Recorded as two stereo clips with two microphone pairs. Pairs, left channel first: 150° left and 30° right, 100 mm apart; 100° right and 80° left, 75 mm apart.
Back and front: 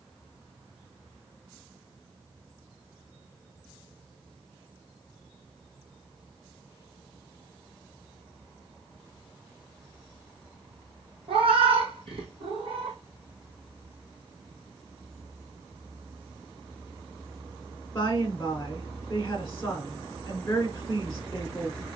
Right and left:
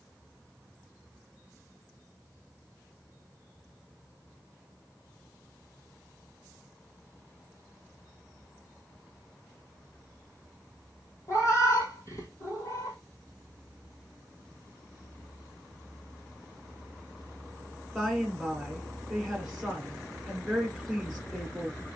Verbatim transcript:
By and by they had a son, and very pleased they both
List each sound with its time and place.
11.3 s a cat meowing: 55° right, 1.4 m
17.9 s a woman speaking: 155° left, 1.1 m